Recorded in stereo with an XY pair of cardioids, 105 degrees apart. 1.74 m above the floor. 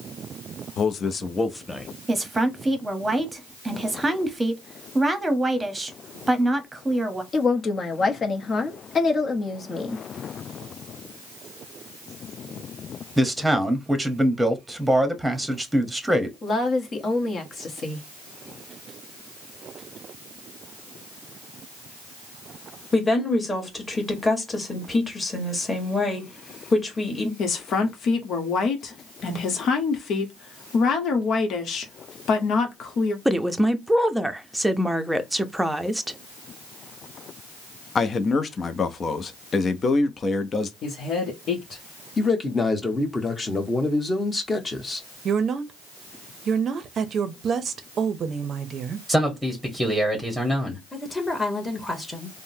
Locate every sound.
0.8 s a man speaking: 65° left, 0.5 m; by 1.9 s 5° left, 0.7 m
2.1 s a woman speaking: 20° right, 0.9 m
7.3 s a woman speaking: 45° left, 0.9 m
13.2 s a man speaking: 5° right, 1.0 m
16.4 s a woman speaking: 45° left, 1.2 m
22.9 s a woman speaking: 20° left, 1.5 m
27.4 s a woman speaking: 65° left, 1.0 m
33.2 s a woman speaking: 5° right, 0.6 m
38.0 s a man speaking: 40° left, 0.5 m
40.8 s a man speaking: 65° left, 0.8 m
42.2 s a man speaking: 25° left, 1.1 m
45.2 s a woman speaking: 55° right, 0.6 m
49.1 s a man speaking: 5° left, 1.2 m
50.9 s a woman speaking: 15° left, 1.3 m